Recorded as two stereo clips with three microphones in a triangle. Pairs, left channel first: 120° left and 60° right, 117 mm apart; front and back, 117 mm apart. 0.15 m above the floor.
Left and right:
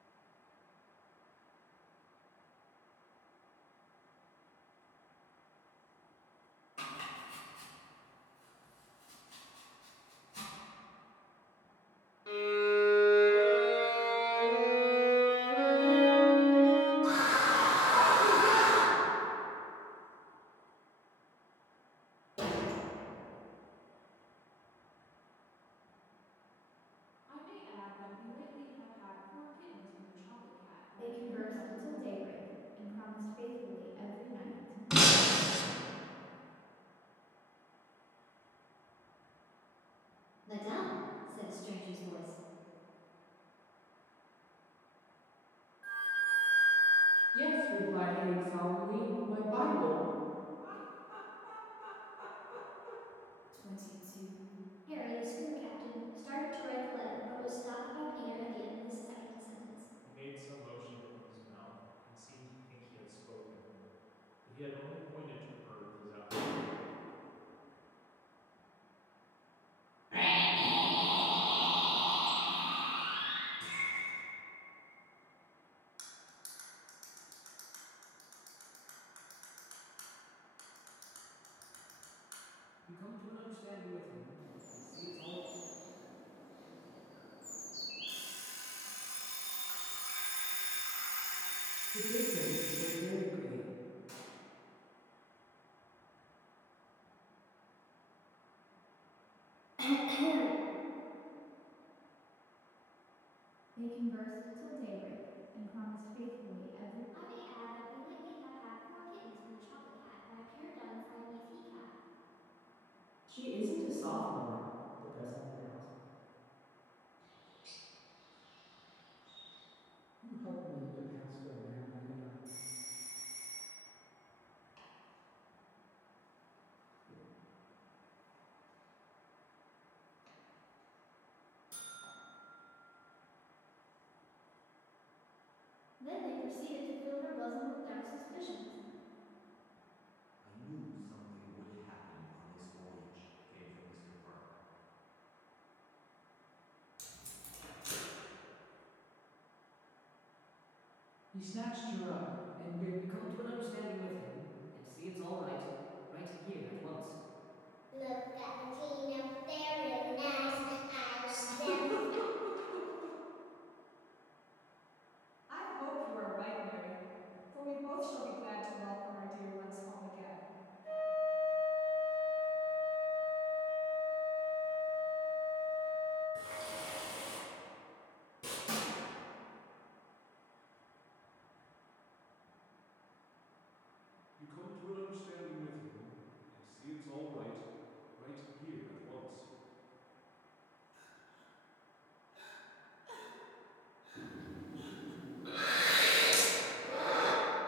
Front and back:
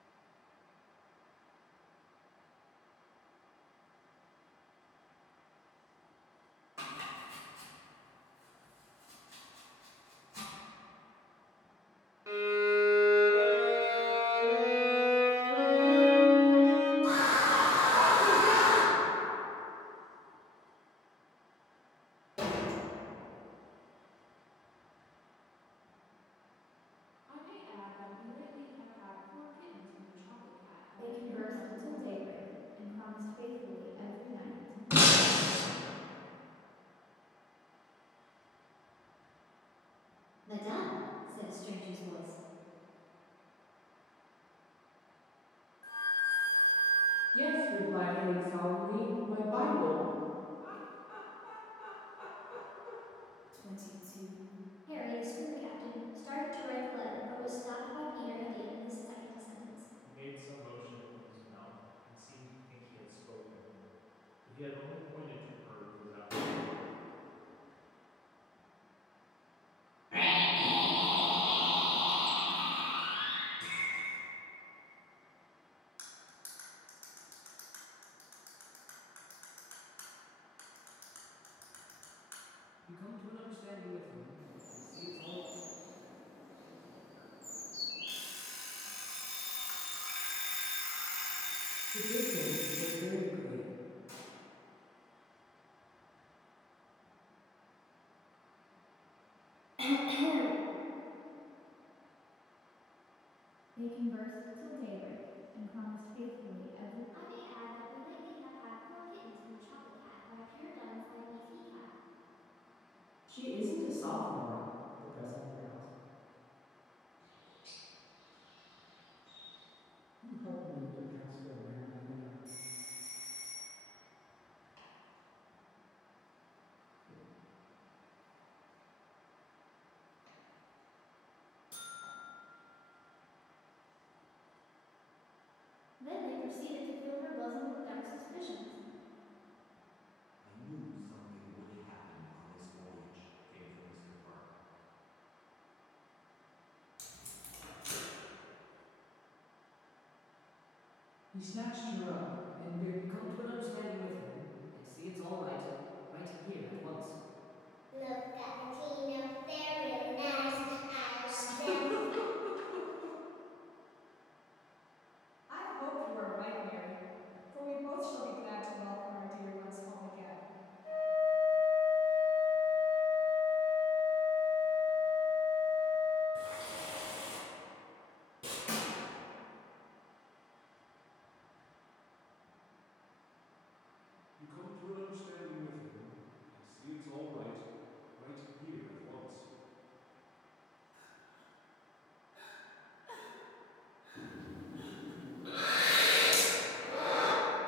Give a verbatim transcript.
but we lately have had four kittens and a chocolate cat. Have They you been conversed caring until for them? daybreak and promised faithfully every night. "Madame," said a stranger's voice. "Yes," replied Henning solemnly, "my Bible." Twenty-two. Harry, the school captain, started to write the letter, but was stopped by Peter at the end of the second sentence. He made some motion with his mouth, and seemed to think he had spoken. But he had only pointed to her without speaking. You come to an understanding with him. I see it's all... Forgive him, they're very great. They conversed till daybreak and promised faithfully every... I may add that we lately have had four kittens and a chocolate cat that are pure duns like Miss Heathcliff. She isn't a sophomore, protested the girls. You help me to pass go, Madame Magnolia. Then they proceeded to fill her bosom with dark suspicions. "I knew something would happen on this voyage," came from Mister Parker. He snatched her up, and we have come to an understanding with him. I see it's all right. Right here at once. Look at Tina, they're really nice. I love them. I hope you are right, Mary, for we both shall be glad to welcome our dear ones home again. You come to an understanding with him. I see it's all right. Right here at once.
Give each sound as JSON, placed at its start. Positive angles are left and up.
{"t": 6.8, "sound": "chopping", "azimuth_deg": 115, "distance_m": 1.7}
{"t": 12.3, "sound": "a violin", "azimuth_deg": 135, "distance_m": 0.5}
{"t": 17.0, "sound": "a scream", "azimuth_deg": 15, "distance_m": 1.0}
{"t": 22.4, "sound": "a door slam", "azimuth_deg": 95, "distance_m": 1.8}
{"t": 27.3, "sound": "a woman speaking", "azimuth_deg": 135, "distance_m": 1.3}
{"t": 31.0, "sound": "a woman speaking", "azimuth_deg": -175, "distance_m": 1.2}
{"t": 34.9, "sound": "breaking glass", "azimuth_deg": -145, "distance_m": 0.6}
{"t": 40.5, "sound": "a woman speaking", "azimuth_deg": 65, "distance_m": 1.9}
{"t": 45.8, "sound": "a flute", "azimuth_deg": 45, "distance_m": 0.7}
{"t": 47.3, "sound": "a woman speaking", "azimuth_deg": 135, "distance_m": 1.6}
{"t": 50.6, "sound": "laughter", "azimuth_deg": -65, "distance_m": 1.1}
{"t": 53.5, "sound": "a woman speaking", "azimuth_deg": 85, "distance_m": 1.8}
{"t": 54.9, "sound": "a woman speaking", "azimuth_deg": 5, "distance_m": 1.2}
{"t": 60.0, "sound": "a man speaking", "azimuth_deg": -145, "distance_m": 1.2}
{"t": 66.3, "sound": "a door slam", "azimuth_deg": -50, "distance_m": 1.3}
{"t": 70.1, "sound": "a scream", "azimuth_deg": -25, "distance_m": 1.7}
{"t": 76.0, "sound": "cutlery clinking", "azimuth_deg": -55, "distance_m": 0.8}
{"t": 82.9, "sound": "a man speaking", "azimuth_deg": -100, "distance_m": 1.3}
{"t": 84.4, "sound": "a bird", "azimuth_deg": 115, "distance_m": 1.4}
{"t": 88.1, "sound": "an alarm clock", "azimuth_deg": 90, "distance_m": 0.5}
{"t": 91.9, "sound": "a woman speaking", "azimuth_deg": -150, "distance_m": 1.3}
{"t": 94.1, "sound": "a gunshot", "azimuth_deg": 40, "distance_m": 1.6}
{"t": 99.8, "sound": "throat clearing", "azimuth_deg": 170, "distance_m": 0.6}
{"t": 103.8, "sound": "a woman speaking", "azimuth_deg": -110, "distance_m": 1.2}
{"t": 107.1, "sound": "a woman speaking", "azimuth_deg": 140, "distance_m": 1.8}
{"t": 113.3, "sound": "a woman speaking", "azimuth_deg": -45, "distance_m": 1.2}
{"t": 117.2, "sound": "a bird", "azimuth_deg": 25, "distance_m": 1.8}
{"t": 120.2, "sound": "a man speaking", "azimuth_deg": 20, "distance_m": 1.9}
{"t": 122.5, "sound": "a doorbell", "azimuth_deg": 95, "distance_m": 1.7}
{"t": 124.8, "sound": "chopping", "azimuth_deg": 35, "distance_m": 1.8}
{"t": 131.7, "sound": "a buzzer", "azimuth_deg": 15, "distance_m": 1.8}
{"t": 136.0, "sound": "a woman speaking", "azimuth_deg": 115, "distance_m": 1.4}
{"t": 140.4, "sound": "a man speaking", "azimuth_deg": 5, "distance_m": 1.7}
{"t": 147.0, "sound": "tape being pulled", "azimuth_deg": -45, "distance_m": 1.7}
{"t": 151.3, "sound": "a woman speaking", "azimuth_deg": 160, "distance_m": 1.4}
{"t": 153.0, "sound": "a man speaking", "azimuth_deg": 165, "distance_m": 1.4}
{"t": 157.9, "sound": "singing", "azimuth_deg": 170, "distance_m": 1.2}
{"t": 161.3, "sound": "a giggle", "azimuth_deg": -100, "distance_m": 0.7}
{"t": 165.5, "sound": "a woman speaking", "azimuth_deg": 45, "distance_m": 1.7}
{"t": 170.8, "sound": "a flute", "azimuth_deg": 160, "distance_m": 1.6}
{"t": 176.3, "sound": "a running tap", "azimuth_deg": 165, "distance_m": 1.2}
{"t": 178.7, "sound": "a gunshot", "azimuth_deg": 75, "distance_m": 1.4}
{"t": 184.4, "sound": "a man speaking", "azimuth_deg": 170, "distance_m": 1.6}
{"t": 190.9, "sound": "crying", "azimuth_deg": -75, "distance_m": 0.7}
{"t": 194.2, "sound": "breathing", "azimuth_deg": 160, "distance_m": 2.0}
{"t": 196.3, "sound": "crumpling", "azimuth_deg": -170, "distance_m": 0.9}